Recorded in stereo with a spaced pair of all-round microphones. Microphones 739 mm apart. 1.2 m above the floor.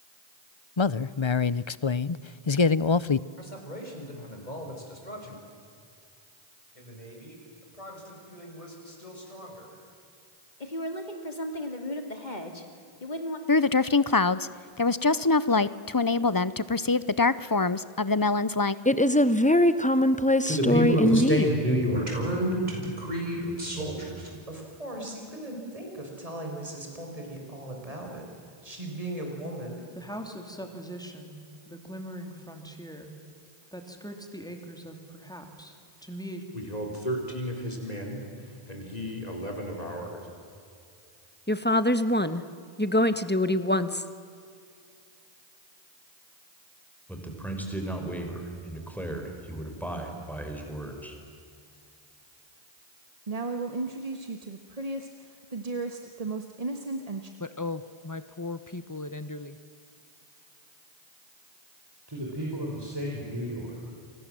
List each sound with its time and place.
0.8 s a man speaking: 40° left (ahead or behind), 0.7 m
3.4 s a man speaking: 85° left, 5.5 m
6.8 s a man speaking: 50° left (ahead or behind), 7.5 m
10.6 s a woman speaking: 85° left, 3 m
13.5 s a woman speaking: 30° left (ahead or behind), 0.6 m
18.9 s a woman speaking: 10° left (ahead or behind), 0.7 m
20.5 s a man speaking: 15° left (ahead or behind), 5.5 m
21.9 s a man speaking: 75° right (ahead or behind), 7 m
24.5 s a woman speaking: 55° right (ahead or behind), 5 m
29.9 s a woman speaking: 5° left (ahead or behind), 3 m
36.5 s a man speaking: 65° left (ahead or behind), 4.5 m
41.5 s a woman speaking: 15° left (ahead or behind), 1.2 m
47.1 s a man speaking: centre (ahead or behind), 4.5 m
53.3 s a woman speaking: 55° right (ahead or behind), 1.4 m
57.4 s a woman speaking: 25° left (ahead or behind), 0.9 m
62.1 s a man speaking: 30° right (ahead or behind), 4.5 m